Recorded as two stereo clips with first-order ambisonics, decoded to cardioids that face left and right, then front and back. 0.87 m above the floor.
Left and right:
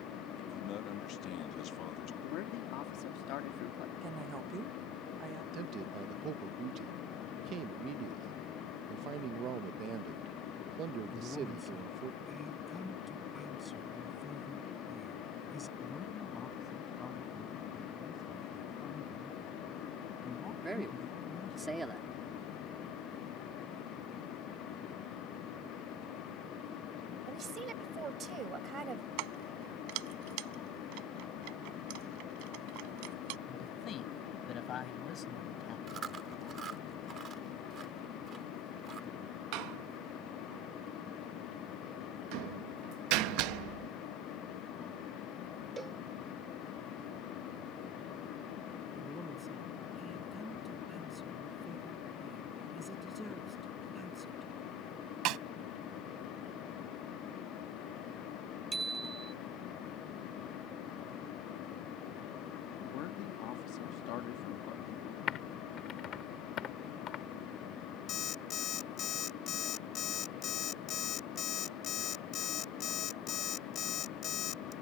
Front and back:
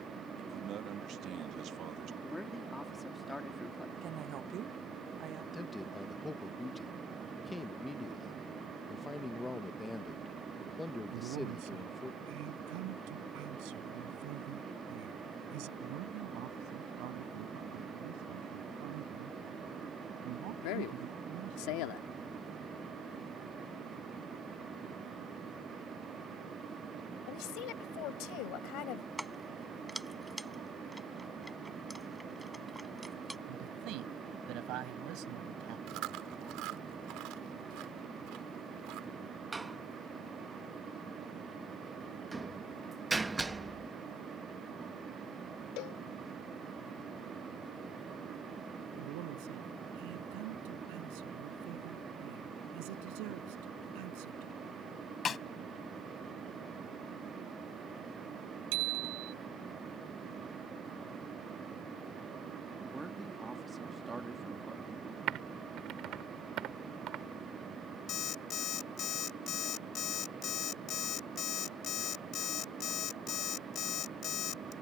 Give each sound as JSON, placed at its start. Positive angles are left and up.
{"t": 0.4, "sound": "a man speaking", "azimuth_deg": 130}
{"t": 2.2, "sound": "a man speaking", "azimuth_deg": 80}
{"t": 4.0, "sound": "a woman speaking", "azimuth_deg": -140}
{"t": 5.5, "sound": "a man speaking", "azimuth_deg": -75}
{"t": 11.1, "sound": "a man speaking", "azimuth_deg": 170}
{"t": 15.8, "sound": "a man speaking", "azimuth_deg": 155}
{"t": 20.6, "sound": "a man speaking", "azimuth_deg": -10}
{"t": 27.3, "sound": "a woman speaking", "azimuth_deg": -30}
{"t": 29.2, "sound": "keys jangling", "azimuth_deg": -90}
{"t": 33.5, "sound": "a man speaking", "azimuth_deg": 145}
{"t": 35.9, "sound": "chewing", "azimuth_deg": -150}
{"t": 39.5, "sound": "a door slam", "azimuth_deg": -100}
{"t": 45.8, "sound": "a cowbell", "azimuth_deg": -15}
{"t": 49.0, "sound": "a man speaking", "azimuth_deg": 180}
{"t": 55.2, "sound": "a snare drum", "azimuth_deg": -60}
{"t": 58.7, "sound": "a bicycle bell", "azimuth_deg": -170}
{"t": 62.8, "sound": "a man speaking", "azimuth_deg": 105}
{"t": 65.3, "sound": "typing on a keyboard", "azimuth_deg": 140}
{"t": 68.1, "sound": "an alarm clock", "azimuth_deg": 45}